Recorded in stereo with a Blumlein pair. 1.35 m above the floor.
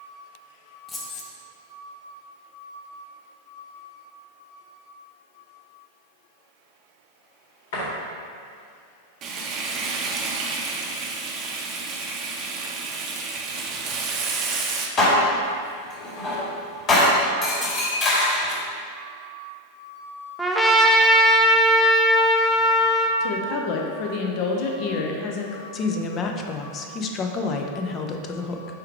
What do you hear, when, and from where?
0.9 s keys jangling: 20° left, 1.1 m
7.7 s a door slam: 50° left, 1.7 m
9.2 s frying: 30° right, 0.7 m
15.0 s dishes clattering: 30° left, 1.8 m
20.4 s a trumpet: 5° right, 0.6 m
23.2 s a woman speaking: 45° left, 0.8 m
25.7 s a woman speaking: 30° left, 0.6 m